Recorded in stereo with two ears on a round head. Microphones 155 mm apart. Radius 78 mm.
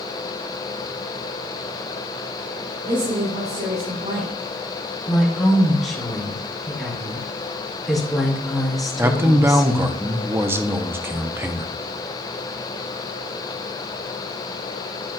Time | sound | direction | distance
2.9 | a woman speaking | 45° right (ahead or behind) | 4.5 m
5.1 | a woman speaking | centre (ahead or behind) | 3 m
9.0 | a man speaking | 15° right (ahead or behind) | 0.7 m